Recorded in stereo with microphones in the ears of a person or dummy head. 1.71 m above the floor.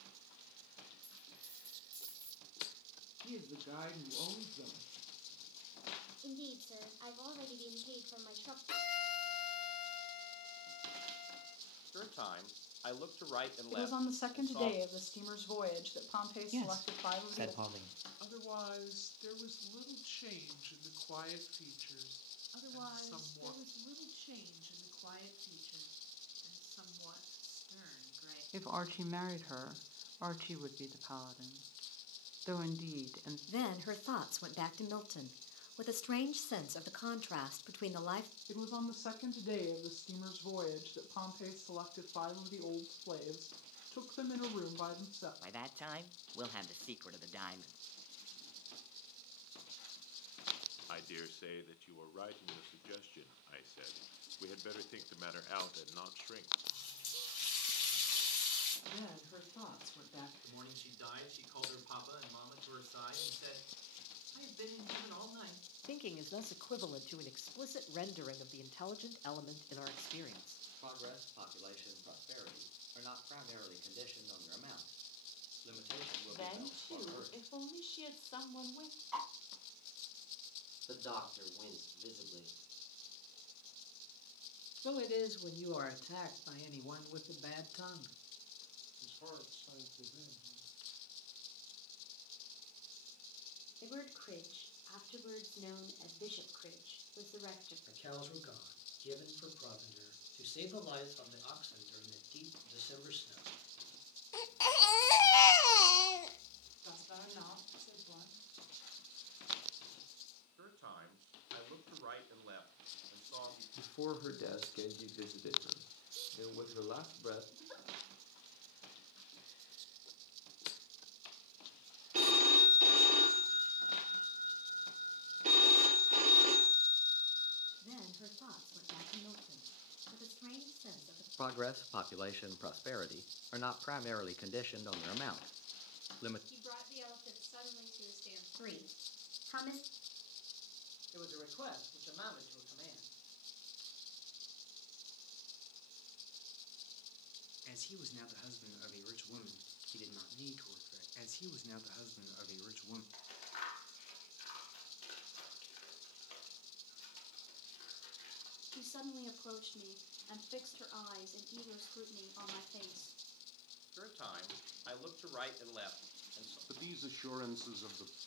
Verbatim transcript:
He is the guy who owns them. Indeed, sir. I've already been paid for my truck. For a time, I looked to right and left. It was on the second day of the steamer's voyage that Pompey yes, selected five of said the... Pauline. Otherwise, there was little change in the quiet features. Otherwise, somewhat... there was little change in the quiet features and somewhat stern gray. If Archie married her, Archie would be the paladin. Though indeed... And then her thoughts went back to Milton, with a strange sense of the contrast between the life... It was on the second day of the steamer's voyage that Pompey selected five of the old slaves, took them in a room by themselves. By that time, we'll have the secret of the diamond. I dare say that you are right in your suggestion, I said. We had better think the matter out and not shrink. Then her thoughts went back. The morning she died, she called her papa and mama to her side and said, I have been in heaven all night. Thinking is thus equivalent to an explicit rendering of the intelligent element in our experience. Progress, population, and prosperity are not primarily conditioned on their amount. Limitation will be then, too, if only she had someone with... The doctor winced visibly. So it is when you are attacked by anyone with a bad tongue. His heart sank within him. Edward Cridge, afterwards known as Bishop Cridge, was the rector. Our cows were gone, given for provender, to save the lives of the oxen during the deep December snow. Dost thou not, said one. For a time, I looked to right and left, and saw... Before her death, Genji visited her. Then with her last breath... Her thoughts went back to Milton, with a strange sense of the... Progress, population, prosperity are not primarily conditioned on their amount. Limit... He brought the elephant suddenly to a stand. Three. Thomas... It was a request which amounted to a command. As he was now the husband of a rich woman, he did not need to regret. As he was now the husband of a rich woman... She suddenly approached me and fixed her eyes in eager scrutiny on my face. For a time, I looked to right and left. And saw. But these assurances of the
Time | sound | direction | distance
1.0 | a dropped coin | 20° right (ahead or behind) | 1.9 m
3.2 | a woman speaking | 30° right (ahead or behind) | 1.3 m
6.2 | a woman speaking | 25° right (ahead or behind) | 1.4 m
8.7 | a violin | 45° left (ahead or behind) | 1.0 m
11.9 | a man speaking | 35° left (ahead or behind) | 0.8 m
13.7 | a woman speaking | 40° left (ahead or behind) | 1.1 m
16.5 | a man speaking | 40° right (ahead or behind) | 0.8 m
18.2 | a woman speaking | 75° left (ahead or behind) | 1.8 m
22.5 | a woman speaking | 75° right (ahead or behind) | 1.6 m
28.5 | a woman speaking | 15° right (ahead or behind) | 0.6 m
33.5 | a woman speaking | 75° left (ahead or behind) | 0.9 m
38.5 | a woman speaking | 55° left (ahead or behind) | 1.0 m
45.4 | a man speaking | 10° right (ahead or behind) | 0.6 m
50.9 | a man speaking | 55° left (ahead or behind) | 0.7 m
56.6 | a running tap | 40° left (ahead or behind) | 5.5 m
58.9 | a woman speaking | 20° left (ahead or behind) | 2.5 m
60.4 | a man speaking | 85° right | 1.9 m
65.9 | a man speaking | 45° left (ahead or behind) | 0.8 m
70.8 | a man speaking | 35° right (ahead or behind) | 2 m
76.3 | a woman speaking | 30° left (ahead or behind) | 1.5 m
79.1 | a whoosh | centre (ahead or behind) | 5 m
80.9 | a man speaking | 15° left (ahead or behind) | 3.5 m
84.8 | a man speaking | 60° left (ahead or behind) | 1.5 m
89.0 | a man speaking | 35° left (ahead or behind) | 4 m
93.8 | a woman speaking | 30° left (ahead or behind) | 1.4 m
97.9 | a man speaking | 40° left (ahead or behind) | 2.5 m
104.3 | a baby crying | 20° left (ahead or behind) | 0.9 m
106.8 | a woman speaking | 70° left (ahead or behind) | 3 m
110.6 | a man speaking | 65° right (ahead or behind) | 1.5 m
113.8 | a man speaking | 85° left | 1.3 m
117.5 | a giggle | 5° left (ahead or behind) | 1.4 m
122.1 | a phone ringing | 35° right (ahead or behind) | 0.9 m
127.8 | a woman speaking | 10° right (ahead or behind) | 2 m
131.4 | a man speaking | 15° left (ahead or behind) | 0.6 m
136.5 | a woman speaking | 35° left (ahead or behind) | 1.9 m
138.6 | a woman speaking | 70° left (ahead or behind) | 2 m
141.1 | a man speaking | 20° left (ahead or behind) | 3.5 m
147.7 | a man speaking | 60° left (ahead or behind) | 1.5 m
151.2 | a man speaking | 65° left (ahead or behind) | 0.8 m
153.1 | scissors | 40° left (ahead or behind) | 1.9 m
158.7 | a woman speaking | 25° left (ahead or behind) | 2.5 m
164.0 | a man speaking | 5° right (ahead or behind) | 2 m
166.7 | a man speaking | 20° right (ahead or behind) | 0.8 m